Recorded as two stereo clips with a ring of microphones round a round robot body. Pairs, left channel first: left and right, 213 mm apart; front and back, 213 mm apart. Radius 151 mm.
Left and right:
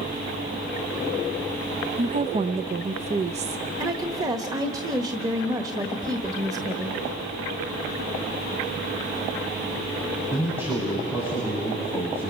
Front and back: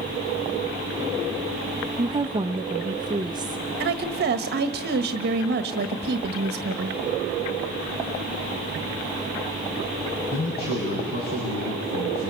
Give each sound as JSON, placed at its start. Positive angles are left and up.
{"t": 2.0, "sound": "a woman speaking", "azimuth_deg": -120, "distance_m": 0.6}
{"t": 3.8, "sound": "a woman speaking", "azimuth_deg": -160, "distance_m": 1.2}
{"t": 10.3, "sound": "a man speaking", "azimuth_deg": -10, "distance_m": 8.0}